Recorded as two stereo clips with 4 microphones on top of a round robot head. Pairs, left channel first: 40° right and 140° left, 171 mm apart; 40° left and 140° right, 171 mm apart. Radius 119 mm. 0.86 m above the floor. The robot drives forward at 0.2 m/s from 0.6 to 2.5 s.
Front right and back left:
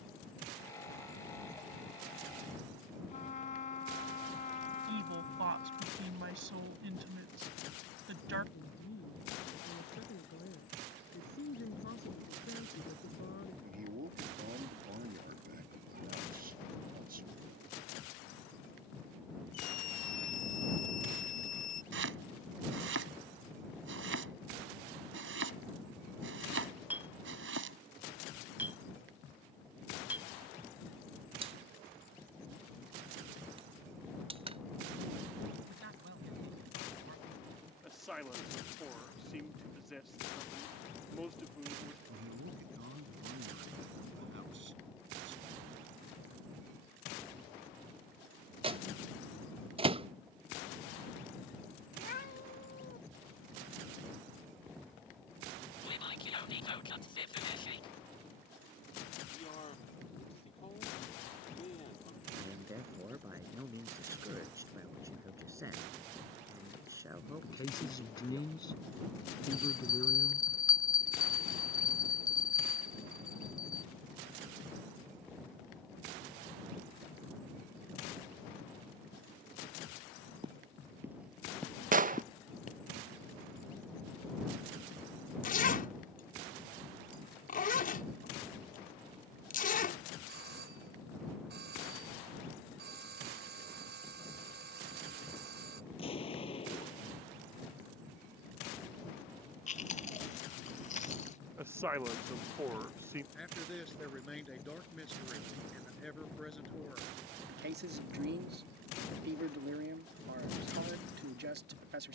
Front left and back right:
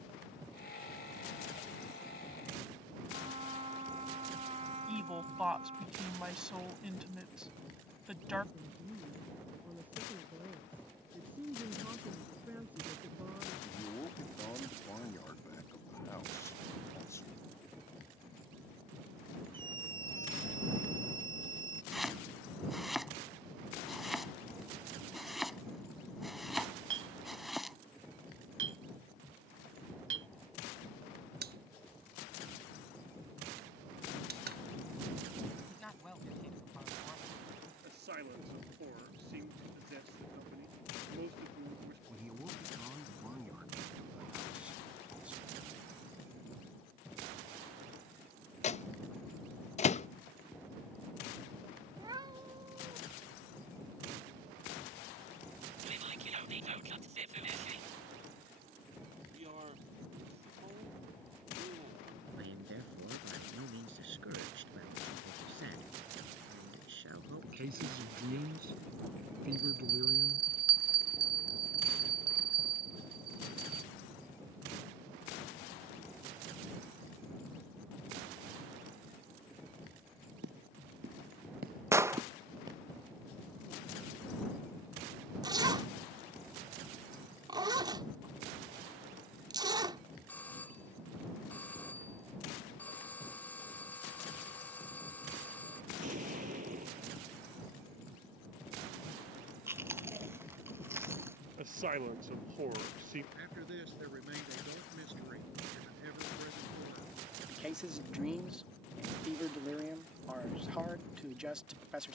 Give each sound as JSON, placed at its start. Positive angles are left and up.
{"t": 3.1, "sound": "a trumpet", "azimuth_deg": -85}
{"t": 4.9, "sound": "a woman speaking", "azimuth_deg": 130}
{"t": 8.5, "sound": "a woman speaking", "azimuth_deg": -60}
{"t": 13.6, "sound": "a man speaking", "azimuth_deg": 110}
{"t": 19.5, "sound": "a scream", "azimuth_deg": -80}
{"t": 21.9, "sound": "chopping", "azimuth_deg": 130}
{"t": 26.9, "sound": "a clink", "azimuth_deg": -135}
{"t": 31.4, "sound": "a pop", "azimuth_deg": -160}
{"t": 35.7, "sound": "a man speaking", "azimuth_deg": 125}
{"t": 37.8, "sound": "a man speaking", "azimuth_deg": -130}
{"t": 42.1, "sound": "a man speaking", "azimuth_deg": 135}
{"t": 48.6, "sound": "a microwave", "azimuth_deg": 85}
{"t": 51.9, "sound": "a cat meowing", "azimuth_deg": -75}
{"t": 55.8, "sound": "whispering", "azimuth_deg": -95}
{"t": 59.3, "sound": "a man speaking", "azimuth_deg": -90}
{"t": 62.4, "sound": "a man speaking", "azimuth_deg": -145}
{"t": 67.4, "sound": "a man speaking", "azimuth_deg": -105}
{"t": 69.5, "sound": "a bell", "azimuth_deg": -105}
{"t": 80.4, "sound": "footsteps", "azimuth_deg": -155}
{"t": 81.9, "sound": "an explosion", "azimuth_deg": 150}
{"t": 85.4, "sound": "a zipper", "azimuth_deg": -75}
{"t": 90.3, "sound": "a doorbell", "azimuth_deg": 120}
{"t": 95.9, "sound": "an explosion", "azimuth_deg": -95}
{"t": 99.7, "sound": "chewing", "azimuth_deg": -70}
{"t": 101.6, "sound": "a man speaking", "azimuth_deg": -145}
{"t": 103.3, "sound": "a man speaking", "azimuth_deg": -125}
{"t": 107.5, "sound": "a man speaking", "azimuth_deg": 130}